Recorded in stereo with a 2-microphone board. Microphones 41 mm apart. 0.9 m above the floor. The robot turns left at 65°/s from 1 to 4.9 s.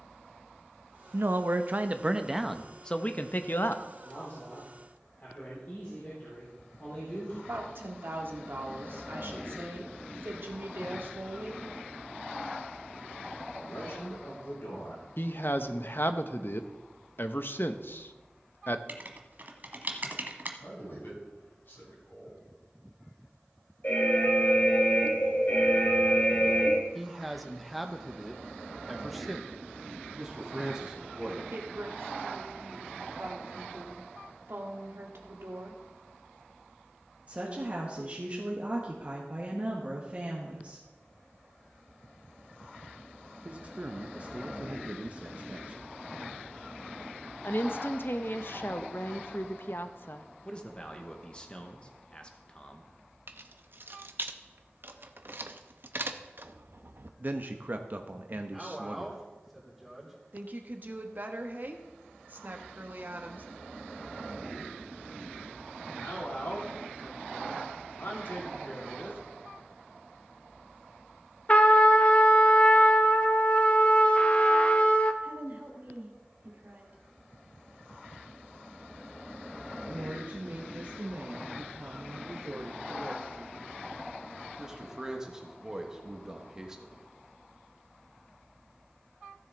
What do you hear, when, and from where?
1.1 s a man speaking: 90° right, 0.7 m; by 3.8 s 95° left, 0.7 m
4.0 s a man speaking: 115° left, 3.5 m; by 7.4 s 55° left, 3.5 m
7.5 s a woman speaking: 60° right (ahead or behind), 1.7 m
13.5 s a man speaking: 70° left (ahead or behind), 3.5 m
15.2 s a man speaking: 55° left (ahead or behind), 0.7 m
18.9 s writing: 45° right (ahead or behind), 1.1 m
20.6 s a man speaking: 65° left (ahead or behind), 6 m
23.8 s an alarm: 40° left (ahead or behind), 1.7 m
26.9 s a man speaking: centre (ahead or behind), 0.8 m
30.1 s a man speaking: 20° right (ahead or behind), 3.5 m
31.5 s a woman speaking: 65° right (ahead or behind), 1.7 m
37.3 s a woman speaking: 30° right (ahead or behind), 1.3 m
43.5 s a man speaking: 30° right (ahead or behind), 0.7 m
47.4 s a woman speaking: 55° left (ahead or behind), 0.5 m
50.5 s a man speaking: 25° left (ahead or behind), 0.9 m
53.3 s keys jangling: 60° right (ahead or behind), 0.7 m
57.2 s a man speaking: 50° right (ahead or behind), 0.6 m
58.5 s a man speaking: centre (ahead or behind), 3 m
60.3 s a woman speaking: 50° right (ahead or behind), 1.2 m
66.0 s a man speaking: 50° left (ahead or behind), 2.5 m
71.5 s a trumpet: 35° left (ahead or behind), 0.7 m
75.2 s a woman speaking: 55° right (ahead or behind), 2.5 m
79.9 s a woman speaking: 45° right (ahead or behind), 1.0 m
84.6 s a man speaking: 15° right (ahead or behind), 1.4 m